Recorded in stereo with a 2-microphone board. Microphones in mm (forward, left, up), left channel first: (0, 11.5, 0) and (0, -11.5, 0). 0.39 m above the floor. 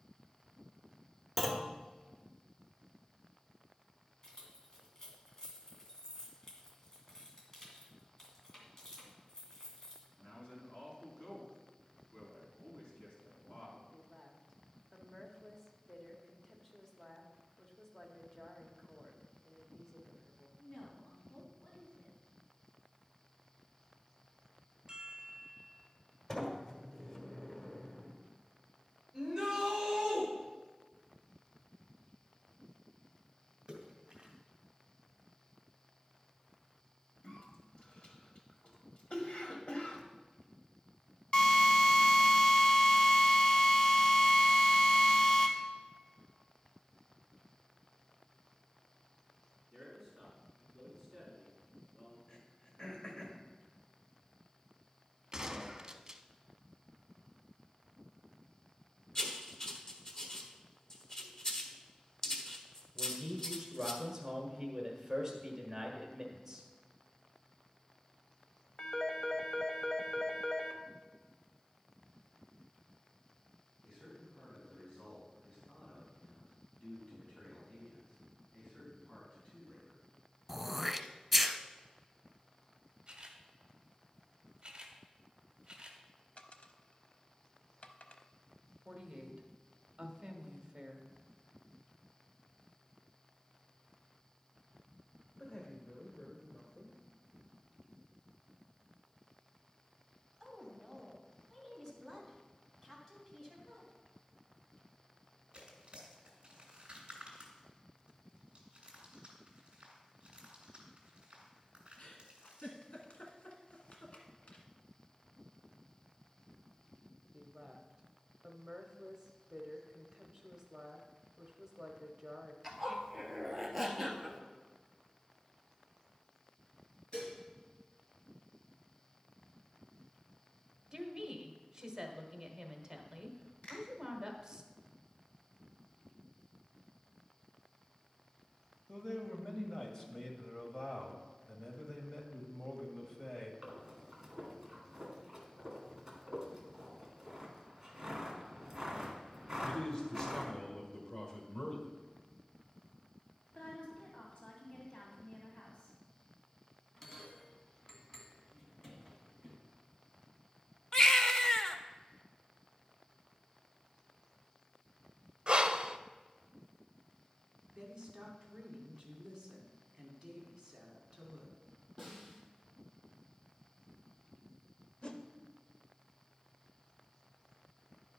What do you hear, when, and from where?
1.4 s a clunk: centre (ahead or behind), 1.0 m
4.2 s keys jangling: 25° left (ahead or behind), 2 m
10.2 s a man speaking: 65° left (ahead or behind), 4 m
13.9 s a woman speaking: 15° left (ahead or behind), 1.4 m
20.6 s a woman speaking: 65° left (ahead or behind), 3.5 m
24.9 s a chime: 20° right (ahead or behind), 3 m
26.3 s a sliding door: 20° left (ahead or behind), 1.5 m
29.1 s a shout: 25° right (ahead or behind), 2 m
33.7 s a splash: 40° right (ahead or behind), 1.9 m
37.2 s a cough: 60° left (ahead or behind), 1.8 m
41.3 s a drill: 40° left (ahead or behind), 1.6 m
49.7 s a man speaking: centre (ahead or behind), 3.5 m
52.3 s throat clearing: 45° left (ahead or behind), 1.7 m
55.3 s a gunshot: 25° right (ahead or behind), 0.7 m
59.1 s writing: 25° left (ahead or behind), 1.3 m
63.0 s a man speaking: 15° right (ahead or behind), 1.3 m
68.8 s a phone ringing: 30° left (ahead or behind), 0.9 m
73.8 s a man speaking: 50° left (ahead or behind), 3.5 m
80.5 s throat clearing: centre (ahead or behind), 0.7 m
83.1 s a camera shutter: 35° right (ahead or behind), 1.5 m
86.4 s a dropped coin: 70° left (ahead or behind), 0.7 m
88.8 s a woman speaking: 35° right (ahead or behind), 1.4 m
95.4 s a woman speaking: 35° left (ahead or behind), 1.8 m
100.4 s a woman speaking: 20° left (ahead or behind), 3 m
105.5 s tearing paper: 40° right (ahead or behind), 2.5 m
112.0 s a giggle: 65° left (ahead or behind), 1.5 m
117.3 s a woman speaking: 20° right (ahead or behind), 1.0 m
122.6 s a zipper: centre (ahead or behind), 1.5 m
127.1 s dishes clattering: 50° left (ahead or behind), 4 m
130.9 s a woman speaking: 30° right (ahead or behind), 1.2 m
133.6 s a finger snap: 70° left (ahead or behind), 3.5 m
138.9 s a man speaking: 30° left (ahead or behind), 1.8 m
143.6 s breathing: 15° right (ahead or behind), 2 m
149.6 s a man speaking: 30° left (ahead or behind), 1.7 m
153.6 s a woman speaking: 65° left (ahead or behind), 2.5 m
157.0 s a bell: 15° left (ahead or behind), 1.8 m
160.9 s a baby crying: 30° left (ahead or behind), 0.6 m
165.5 s breathing: 45° right (ahead or behind), 0.5 m
167.8 s a woman speaking: 20° right (ahead or behind), 2.5 m
172.0 s a snare drum: 10° left (ahead or behind), 3 m
175.0 s a whoosh: 50° left (ahead or behind), 0.8 m